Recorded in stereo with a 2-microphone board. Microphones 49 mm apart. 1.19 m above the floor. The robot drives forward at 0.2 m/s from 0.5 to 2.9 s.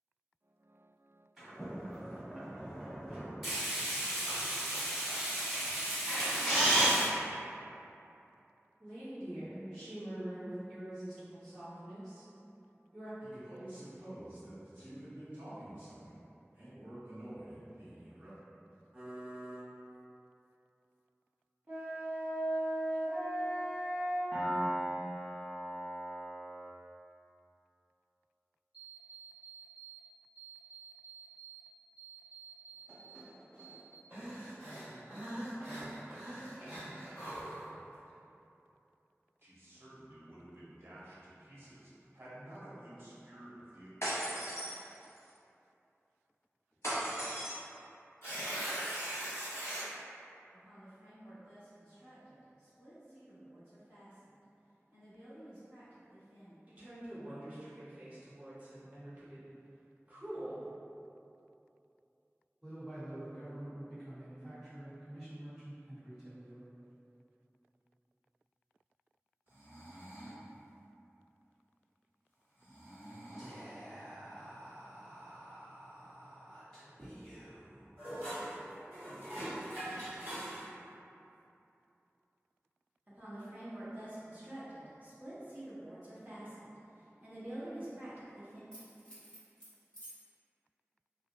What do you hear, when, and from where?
1.4 s a sliding door: centre (ahead or behind), 1.5 m
3.4 s frying: 5° right (ahead or behind), 1.1 m
6.1 s a camera shutter: 10° right (ahead or behind), 1.8 m
8.8 s a woman speaking: centre (ahead or behind), 1.3 m
13.2 s a man speaking: 30° right (ahead or behind), 0.8 m
18.9 s typing on a keyboard: 25° right (ahead or behind), 0.7 m
21.7 s a flute: 35° right (ahead or behind), 0.5 m
24.3 s a piano: 15° right (ahead or behind), 1.0 m
28.7 s an alarm clock: 35° right (ahead or behind), 0.7 m
34.1 s breathing: 35° right (ahead or behind), 1.5 m
39.4 s a man speaking: 50° right (ahead or behind), 0.6 m
44.0 s breaking glass: 60° left (ahead or behind), 0.7 m
48.2 s tearing paper: 60° left (ahead or behind), 1.1 m
50.5 s a woman speaking: 30° right (ahead or behind), 1.6 m
56.7 s a woman speaking: 30° right (ahead or behind), 0.7 m
62.6 s a man speaking: 5° right (ahead or behind), 1.6 m
69.5 s snoring: 55° left (ahead or behind), 1.1 m
73.4 s whispering: 10° left (ahead or behind), 1.1 m
78.0 s dishes clattering: 35° right (ahead or behind), 1.3 m
83.1 s a woman speaking: 30° right (ahead or behind), 0.8 m
88.7 s keys jangling: 15° left (ahead or behind), 0.8 m